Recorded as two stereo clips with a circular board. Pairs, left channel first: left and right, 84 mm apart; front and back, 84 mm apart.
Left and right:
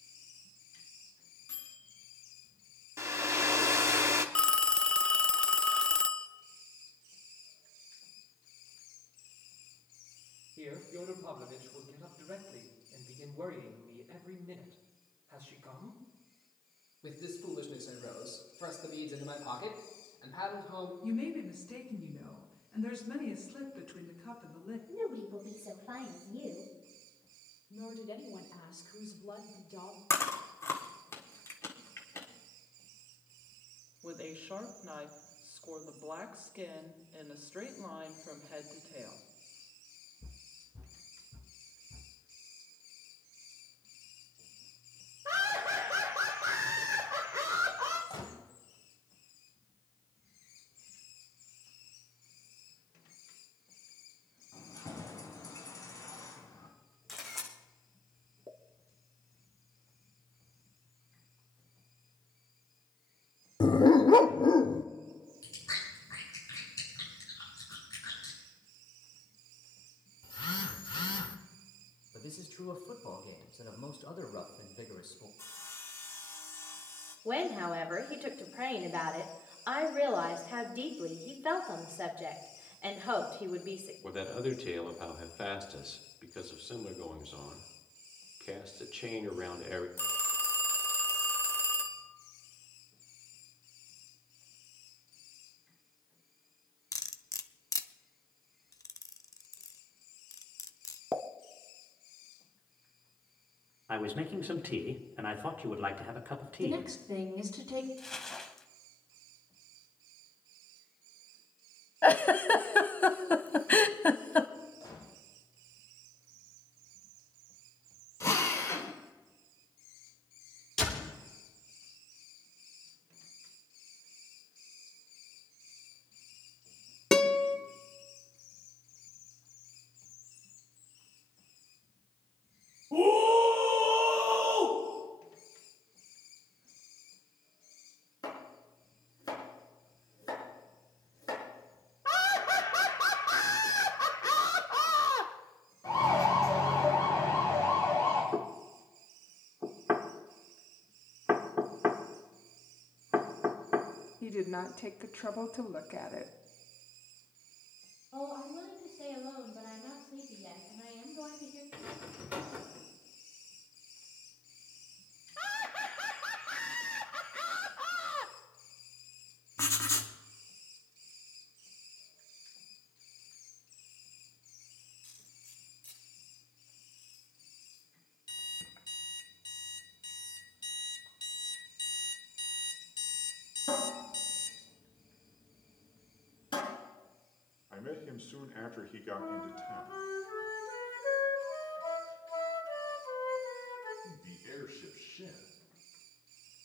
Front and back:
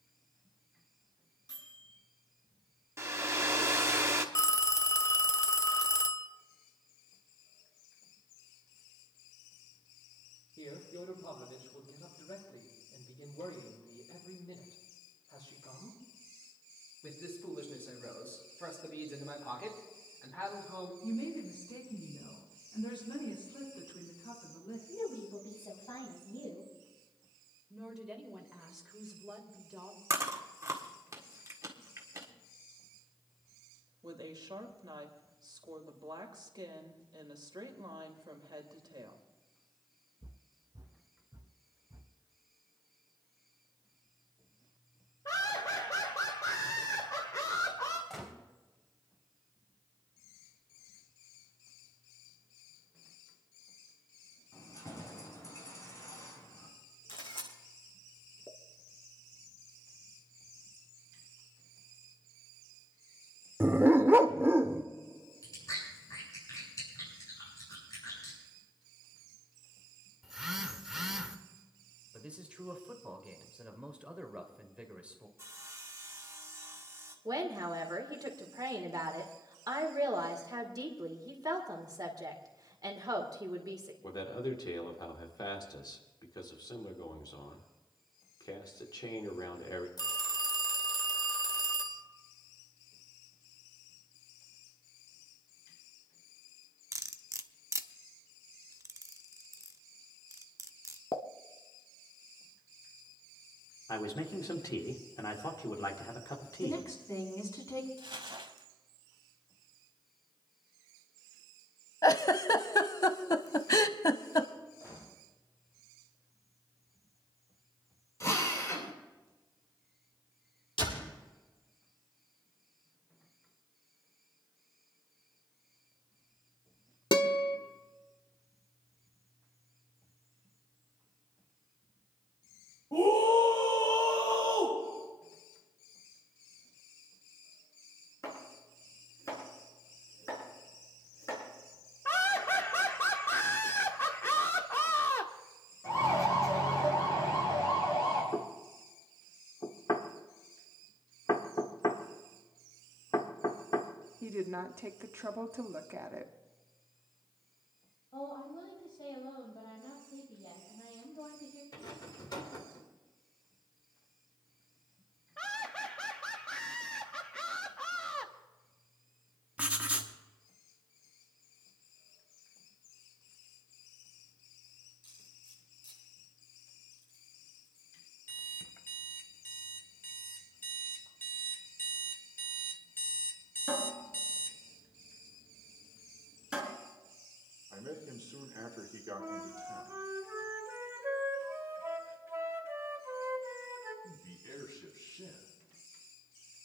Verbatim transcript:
Here, Fyodor Pavlovich will get up directly and begin worrying me every minute. Has she come? With this foolishness I rose, thrust the beads into my pocket, and paddled home. You may be mistaken, you know, and there's many a slip between the cup and the lip. Nobody will be so fine as you. Nor did anyone ask whose blood bedaubed. With a sharp knife, score the black skin in a straight line from head to tail. But this is true of football games and of most other rough and vigorous sports. When, however, he took to praying about it, I realized how deeply he felt on the subject and hoped he would be successful. Or that other tale of how Hephaestus, because of similar goings-on, cast a chain around Eric. I was making some tea, and I thought you would like to have a cup of tea. The next thing is to take... did not take the trouble to look at it. Oh, I wanted to stay alone, but I'm not sleepy yet, and I am going to hear... I met him soon after he got into town. The airship shed.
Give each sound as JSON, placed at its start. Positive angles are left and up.
{"t": 1.5, "sound": "a microwave", "azimuth_deg": 30, "distance_m": 5.5}
{"t": 3.0, "sound": "a hair dryer", "azimuth_deg": -135, "distance_m": 1.0}
{"t": 4.3, "sound": "a phone ringing", "azimuth_deg": 15, "distance_m": 0.7}
{"t": 10.6, "sound": "a man speaking", "azimuth_deg": -30, "distance_m": 7.5}
{"t": 17.0, "sound": "a man speaking", "azimuth_deg": 65, "distance_m": 4.5}
{"t": 21.0, "sound": "a woman speaking", "azimuth_deg": 10, "distance_m": 6.5}
{"t": 24.9, "sound": "a woman speaking", "azimuth_deg": -35, "distance_m": 5.0}
{"t": 27.7, "sound": "a woman speaking", "azimuth_deg": 95, "distance_m": 2.5}
{"t": 30.1, "sound": "chewing", "azimuth_deg": 140, "distance_m": 1.8}
{"t": 34.0, "sound": "a woman speaking", "azimuth_deg": -155, "distance_m": 2.5}
{"t": 40.2, "sound": "footsteps", "azimuth_deg": -150, "distance_m": 1.4}
{"t": 45.2, "sound": "laughter", "azimuth_deg": -45, "distance_m": 1.8}
{"t": 48.1, "sound": "a gunshot", "azimuth_deg": 90, "distance_m": 2.5}
{"t": 54.5, "sound": "keys jangling", "azimuth_deg": 45, "distance_m": 4.0}
{"t": 57.1, "sound": "a camera shutter", "azimuth_deg": 0, "distance_m": 6.0}
{"t": 58.5, "sound": "a pop", "azimuth_deg": -100, "distance_m": 1.3}
{"t": 63.6, "sound": "a dog barking", "azimuth_deg": 115, "distance_m": 0.6}
{"t": 65.4, "sound": "chewing", "azimuth_deg": 45, "distance_m": 8.0}
{"t": 70.2, "sound": "a phone buzzing", "azimuth_deg": 95, "distance_m": 1.1}
{"t": 72.1, "sound": "a man speaking", "azimuth_deg": 105, "distance_m": 1.9}
{"t": 75.4, "sound": "sawing", "azimuth_deg": 135, "distance_m": 1.8}
{"t": 77.2, "sound": "a woman speaking", "azimuth_deg": -155, "distance_m": 2.0}
{"t": 84.0, "sound": "a man speaking", "azimuth_deg": -5, "distance_m": 2.0}
{"t": 90.0, "sound": "a phone ringing", "azimuth_deg": 35, "distance_m": 1.5}
{"t": 96.9, "sound": "cutlery clinking", "azimuth_deg": 135, "distance_m": 0.7}
{"t": 101.1, "sound": "a pop", "azimuth_deg": -20, "distance_m": 0.8}
{"t": 103.9, "sound": "a man speaking", "azimuth_deg": -25, "distance_m": 1.9}
{"t": 106.6, "sound": "a woman speaking", "azimuth_deg": -50, "distance_m": 4.5}
{"t": 108.0, "sound": "crumpling", "azimuth_deg": 175, "distance_m": 1.1}
{"t": 112.0, "sound": "a giggle", "azimuth_deg": 25, "distance_m": 0.6}
{"t": 114.8, "sound": "a gunshot", "azimuth_deg": 55, "distance_m": 6.5}
{"t": 118.2, "sound": "a drill", "azimuth_deg": 45, "distance_m": 2.5}
{"t": 120.8, "sound": "a door slam", "azimuth_deg": 5, "distance_m": 8.5}
{"t": 127.1, "sound": "a guitar", "azimuth_deg": 10, "distance_m": 1.3}
{"t": 132.9, "sound": "a scream", "azimuth_deg": -40, "distance_m": 4.0}
{"t": 138.2, "sound": "chopping", "azimuth_deg": 50, "distance_m": 5.5}
{"t": 142.1, "sound": "laughter", "azimuth_deg": 55, "distance_m": 1.2}
{"t": 145.8, "sound": "a siren", "azimuth_deg": 50, "distance_m": 6.0}
{"t": 148.3, "sound": "knocking", "azimuth_deg": -30, "distance_m": 1.5}
{"t": 154.2, "sound": "a woman speaking", "azimuth_deg": 140, "distance_m": 1.0}
{"t": 158.1, "sound": "a woman speaking", "azimuth_deg": 15, "distance_m": 3.5}
{"t": 161.7, "sound": "a rattle", "azimuth_deg": -20, "distance_m": 2.5}
{"t": 165.4, "sound": "laughter", "azimuth_deg": 50, "distance_m": 1.0}
{"t": 169.6, "sound": "writing", "azimuth_deg": 115, "distance_m": 1.2}
{"t": 175.0, "sound": "cutlery clinking", "azimuth_deg": 20, "distance_m": 8.0}
{"t": 178.3, "sound": "an alarm clock", "azimuth_deg": 65, "distance_m": 1.6}
{"t": 183.7, "sound": "a cupboard door", "azimuth_deg": 95, "distance_m": 5.0}
{"t": 187.7, "sound": "a man speaking", "azimuth_deg": 160, "distance_m": 1.9}
{"t": 189.2, "sound": "a flute", "azimuth_deg": 120, "distance_m": 3.0}
{"t": 194.0, "sound": "a man speaking", "azimuth_deg": 40, "distance_m": 4.0}